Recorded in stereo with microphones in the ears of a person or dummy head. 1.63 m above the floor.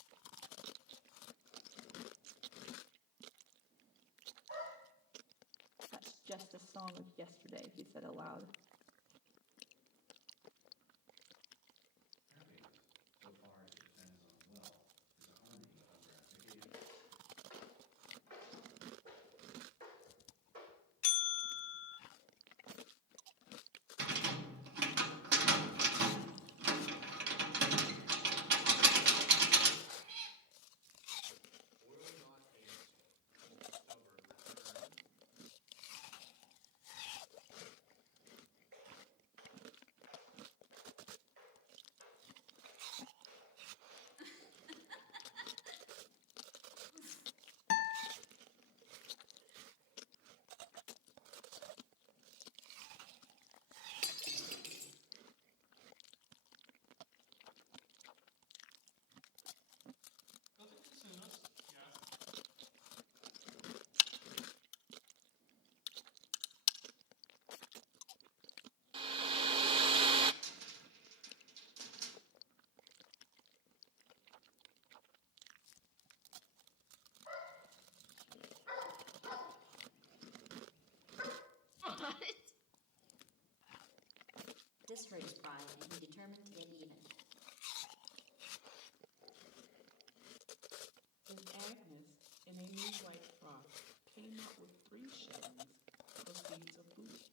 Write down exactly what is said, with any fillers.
That's just a song of yesterday, he said aloud. This hurt his pride, and he determined to get even. And Agnes, in a new white frock, came out with three shillings for feeds of booty.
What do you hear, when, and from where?
4.5 s a dog barking: 50° right (ahead or behind), 4 m
5.9 s a woman speaking: 15° right (ahead or behind), 0.8 m
12.3 s a man speaking: 85° right, 8 m
16.7 s footsteps: 45° right (ahead or behind), 6 m; by 20.8 s 50° right (ahead or behind), 4 m
21.0 s a bell: 70° left (ahead or behind), 1.0 m
24.0 s a rattle: 55° right (ahead or behind), 1.6 m
29.9 s a cat meowing: 40° right (ahead or behind), 2.5 m
31.8 s a man speaking: 65° right (ahead or behind), 5 m
38.7 s footsteps: 45° right (ahead or behind), 4.5 m; by 44.1 s 70° right (ahead or behind), 11 m
44.2 s a giggle: 80° right, 2 m
47.7 s a guitar: 50° left (ahead or behind), 0.5 m
54.0 s breaking glass: 40° right (ahead or behind), 3.5 m
60.6 s a man speaking: 65° right (ahead or behind), 8 m
64.0 s a crack: 45° left (ahead or behind), 0.8 m
68.9 s a hair dryer: 25° right (ahead or behind), 0.5 m
70.4 s a cupboard door: 60° right (ahead or behind), 1.2 m
77.2 s a dog barking: 30° right (ahead or behind), 5.5 m
81.8 s laughter: 5° right (ahead or behind), 0.7 m
84.9 s a woman speaking: 80° right, 3.5 m
91.3 s a woman speaking: 40° right (ahead or behind), 2.0 m